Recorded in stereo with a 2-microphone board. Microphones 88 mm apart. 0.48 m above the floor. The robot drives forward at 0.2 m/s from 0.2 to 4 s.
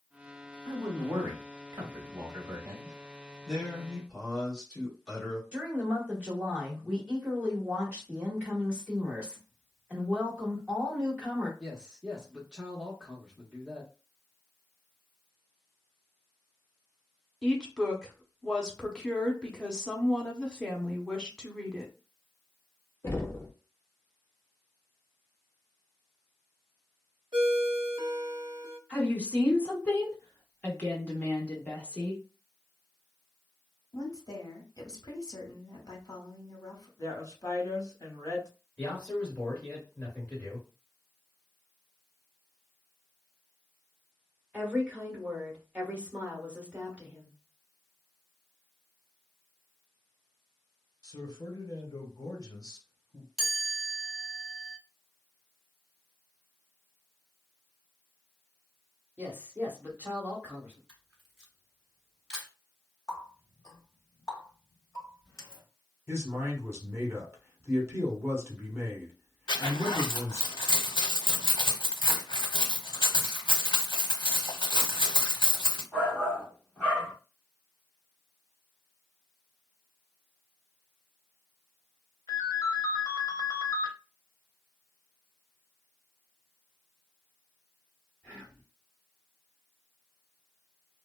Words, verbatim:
I wouldn't worry, comforted Walter Burkins. There he paused to utter. During the month of July, we eagerly watched the incoming steamers and welcomed all newcomers. Yes, yes, but child, all comers would do that. Each book was procured because someone of the family wished to read it. Have you seen something? Again demanded Bessie. Once there, it was pretty certain that by following the rough... There are spiders and red... The officer was bored. He had nothing to do. Every kind word, every smile was a stab to him. Sir Ferdinando Gorges, who... Yes, yes, but child, all comers... His mind was made up. The appeal was to be made. And when it was...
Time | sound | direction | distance
0.7 | a man speaking | 40° right (ahead or behind) | 1.1 m
3.5 | a man speaking | 5° right (ahead or behind) | 1.2 m
5.5 | a woman speaking | 15° right (ahead or behind) | 1.3 m
11.6 | a man speaking | 5° right (ahead or behind) | 0.8 m
17.4 | a woman speaking | 5° left (ahead or behind) | 0.8 m
23.0 | knocking | 30° left (ahead or behind) | 0.7 m
27.3 | a ringtone | 75° right (ahead or behind) | 0.5 m
28.9 | a woman speaking | 20° left (ahead or behind) | 1.1 m
33.9 | a woman speaking | 45° left (ahead or behind) | 1.0 m
37.0 | a woman speaking | 45° left (ahead or behind) | 1.0 m
38.8 | a man speaking | 20° left (ahead or behind) | 1.4 m
44.5 | a woman speaking | 20° right (ahead or behind) | 1.0 m
51.0 | a man speaking | 50° left (ahead or behind) | 1.4 m
53.4 | a chime | centre (ahead or behind) | 1.1 m
59.2 | a man speaking | 20° right (ahead or behind) | 1.0 m
60.9 | a camera shutter | 5° left (ahead or behind) | 1.7 m
63.1 | a running tap | 40° left (ahead or behind) | 1.3 m
66.1 | a man speaking | 30° right (ahead or behind) | 1.0 m
69.5 | a zipper | 80° left | 1.0 m
75.9 | a shout | 15° left (ahead or behind) | 1.0 m
82.3 | a ringtone | 50° left (ahead or behind) | 0.7 m
88.2 | whispering | 15° left (ahead or behind) | 1.6 m